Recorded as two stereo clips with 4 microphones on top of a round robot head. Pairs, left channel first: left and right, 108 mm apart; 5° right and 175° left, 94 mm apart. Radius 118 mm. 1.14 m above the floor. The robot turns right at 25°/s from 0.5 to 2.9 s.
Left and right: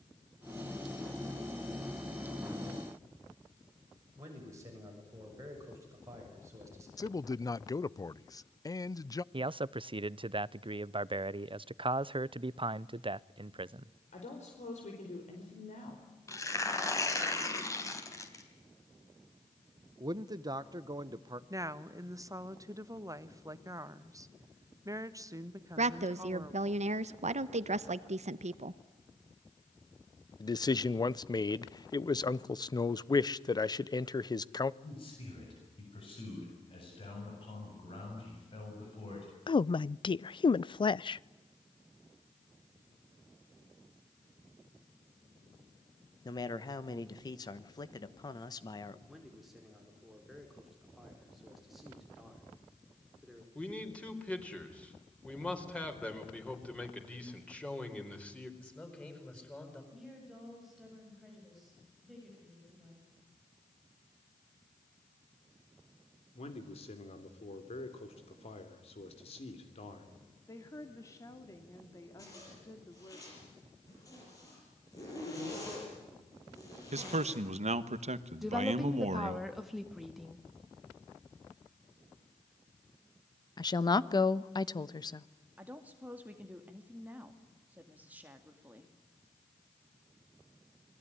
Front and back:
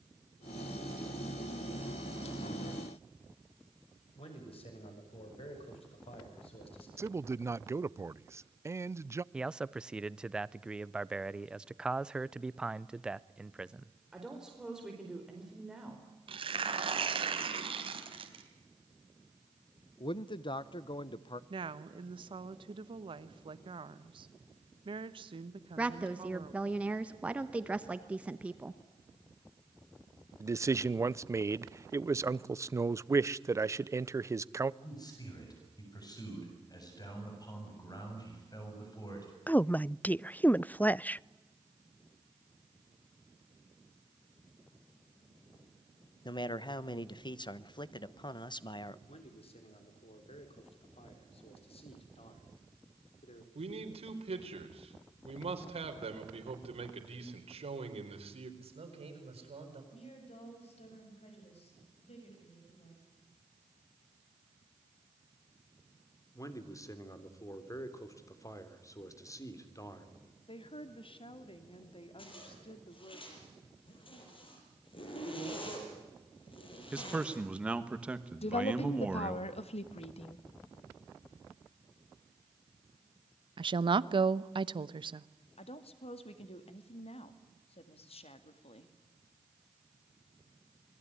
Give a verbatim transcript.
Wendy was sitting on the floor very close to the fire so as to... Sybil did not go to parties, and John... He also proceeded to that degree of barbarity as to cause her to be pined to death in prison. I don't suppose we can do anything now. Wouldn't the doctor go into part... Now, in the solitude of a life like ours, marriage soon becomes... Rat those ear billionaires. Why don't they dress like decent people? The decision once made, it was Uncle Snow's wish that I should enter his countenance spirit he pursued as down upon the ground he fell before it. Oh, my dear, human flesh. No matter how many defeats are inflicted upon us by our... Wendy was sitting on the floor very close to the fire so as to see to dawn. We need two pitchers. We must have them if we hope to make a decent showing in the series. The smoke came from a strong... Mere dull, stubborn prejudice, bigotry, if you like. Wendy was sitting on the floor very close to the fire so as to see to dawn. They heard the shouting and they understood the words. His person was now protected by a memorial. The power of lip reading. I shall not go, I told her so. I don't suppose we can do anything now, said Missus Shag ruefully.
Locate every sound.
4.2 s a man speaking: 25° right, 7 m
7.0 s a man speaking: 130° left, 0.7 m
9.3 s a man speaking: 105° right, 0.7 m
14.1 s a woman speaking: 95° left, 5 m
16.3 s tearing paper: 150° left, 3.5 m
20.0 s a man speaking: 35° right, 0.8 m
21.5 s a woman speaking: 150° right, 1.6 m
25.8 s a woman speaking: 105° right, 0.9 m
30.4 s a man speaking: 130° left, 0.9 m
34.8 s a man speaking: 45° left, 7.5 m
39.5 s a woman speaking: 65° left, 0.5 m
46.2 s a man speaking: 35° left, 1.2 m
49.1 s a man speaking: straight ahead, 4.5 m
53.5 s a man speaking: 170° left, 4 m
58.6 s a man speaking: 165° left, 7.5 m
59.9 s a woman speaking: straight ahead, 8 m
66.3 s a man speaking: 55° left, 3 m
70.5 s a woman speaking: 25° left, 2.5 m
72.2 s a zipper: 25° left, 7 m
76.9 s a man speaking: 100° right, 1.3 m
78.4 s a woman speaking: straight ahead, 1.6 m
83.6 s a woman speaking: 145° left, 1.0 m
85.6 s a woman speaking: 15° right, 2.5 m